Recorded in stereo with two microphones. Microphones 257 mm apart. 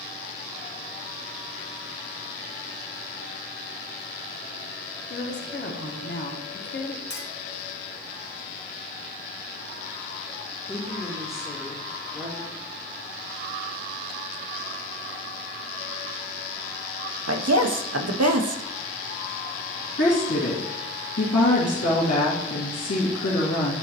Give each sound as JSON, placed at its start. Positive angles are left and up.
{"t": 5.0, "sound": "a woman speaking", "side_deg": 45, "distance_m": 1.1}
{"t": 7.1, "sound": "a clink", "side_deg": 70, "distance_m": 1.5}
{"t": 10.7, "sound": "a woman speaking", "side_deg": 0, "distance_m": 2.0}
{"t": 17.3, "sound": "a woman speaking", "side_deg": -90, "distance_m": 0.6}
{"t": 20.0, "sound": "a woman speaking", "side_deg": 80, "distance_m": 1.9}